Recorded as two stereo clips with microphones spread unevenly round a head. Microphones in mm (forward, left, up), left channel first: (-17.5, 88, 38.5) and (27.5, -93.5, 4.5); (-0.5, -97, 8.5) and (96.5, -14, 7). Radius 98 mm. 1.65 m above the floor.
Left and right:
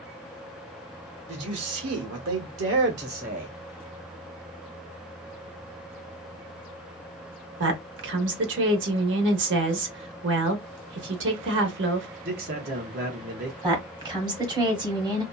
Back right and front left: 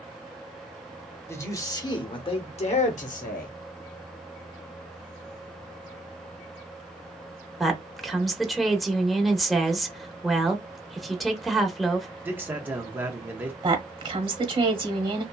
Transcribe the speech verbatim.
Did you see what they dared to say? But comes the trades union and says, well, if you take the half loaf... Dick sat down gladly and they... But comes the trades union...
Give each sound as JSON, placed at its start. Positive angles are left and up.
{"t": 1.3, "sound": "a man speaking", "azimuth_deg": -70, "distance_m": 1.3}
{"t": 7.6, "sound": "a woman speaking", "azimuth_deg": -50, "distance_m": 1.1}
{"t": 12.2, "sound": "a man speaking", "azimuth_deg": -30, "distance_m": 0.7}
{"t": 13.6, "sound": "a woman speaking", "azimuth_deg": -10, "distance_m": 1.3}